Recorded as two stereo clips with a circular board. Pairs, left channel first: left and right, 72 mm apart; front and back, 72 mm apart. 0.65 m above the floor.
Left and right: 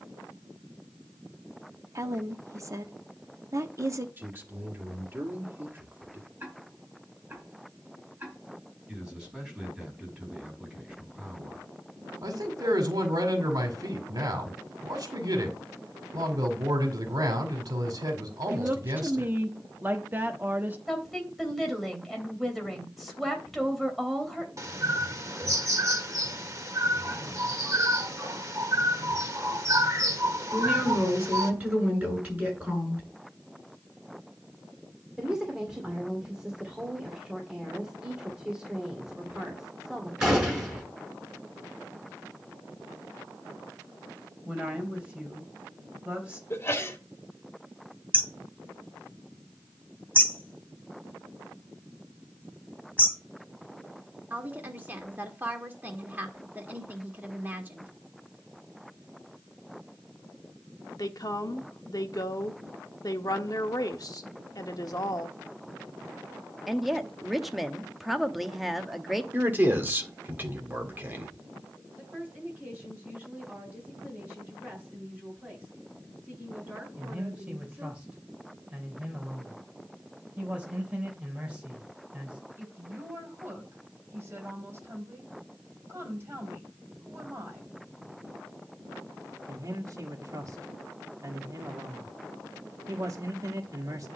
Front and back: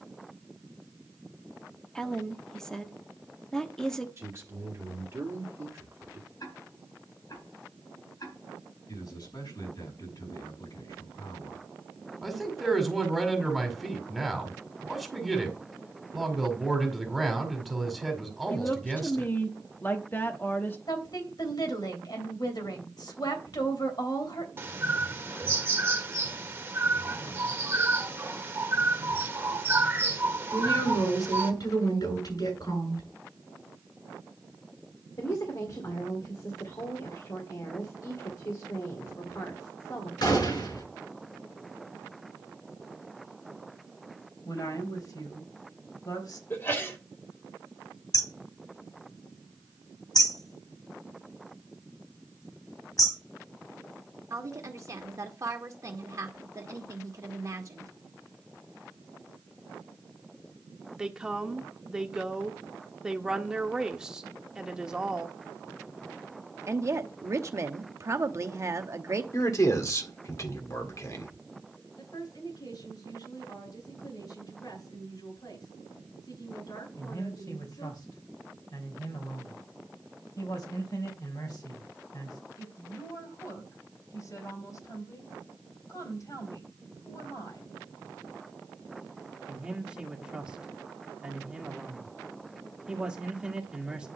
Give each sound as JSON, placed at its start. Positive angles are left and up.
{"t": 1.9, "sound": "a woman speaking", "azimuth_deg": -80, "distance_m": 1.0}
{"t": 4.2, "sound": "a man speaking", "azimuth_deg": -140, "distance_m": 2.0}
{"t": 6.4, "sound": "ticking", "azimuth_deg": -25, "distance_m": 5.5}
{"t": 8.9, "sound": "a man speaking", "azimuth_deg": -10, "distance_m": 5.0}
{"t": 12.2, "sound": "a man speaking", "azimuth_deg": -90, "distance_m": 2.0}
{"t": 18.5, "sound": "a woman speaking", "azimuth_deg": -45, "distance_m": 0.9}
{"t": 20.9, "sound": "a woman speaking", "azimuth_deg": 0, "distance_m": 3.0}
{"t": 24.6, "sound": "a bird", "azimuth_deg": -125, "distance_m": 1.5}
{"t": 30.5, "sound": "a woman speaking", "azimuth_deg": -15, "distance_m": 8.0}
{"t": 35.2, "sound": "a woman speaking", "azimuth_deg": -10, "distance_m": 2.0}
{"t": 40.2, "sound": "a gunshot", "azimuth_deg": -10, "distance_m": 5.5}
{"t": 44.5, "sound": "a woman speaking", "azimuth_deg": -20, "distance_m": 3.5}
{"t": 46.5, "sound": "a sneeze", "azimuth_deg": 50, "distance_m": 1.8}
{"t": 48.1, "sound": "hammering", "azimuth_deg": 20, "distance_m": 2.0}
{"t": 54.3, "sound": "a woman speaking", "azimuth_deg": -150, "distance_m": 1.9}
{"t": 61.0, "sound": "a woman speaking", "azimuth_deg": 100, "distance_m": 1.1}
{"t": 66.7, "sound": "a woman speaking", "azimuth_deg": -175, "distance_m": 0.9}
{"t": 69.3, "sound": "a man speaking", "azimuth_deg": -35, "distance_m": 1.7}
{"t": 72.0, "sound": "a woman speaking", "azimuth_deg": -15, "distance_m": 7.5}
{"t": 77.0, "sound": "a man speaking", "azimuth_deg": -20, "distance_m": 2.5}
{"t": 82.6, "sound": "a woman speaking", "azimuth_deg": -35, "distance_m": 4.0}
{"t": 89.5, "sound": "a man speaking", "azimuth_deg": -105, "distance_m": 1.7}